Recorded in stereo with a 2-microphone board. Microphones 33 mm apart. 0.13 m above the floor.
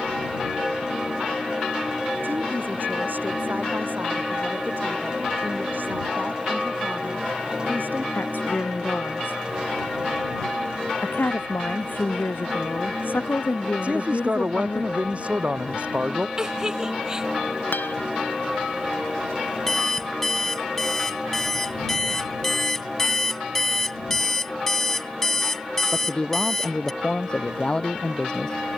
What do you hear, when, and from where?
2.2 s a woman speaking: 70° right (ahead or behind)
8.2 s a woman speaking: 80° left
13.8 s a man speaking: 40° right (ahead or behind)
16.4 s a giggle: 20° right (ahead or behind)
17.7 s a guitar: 80° left
19.7 s an alarm clock: 10° left (ahead or behind)
25.9 s a man speaking: 30° left (ahead or behind)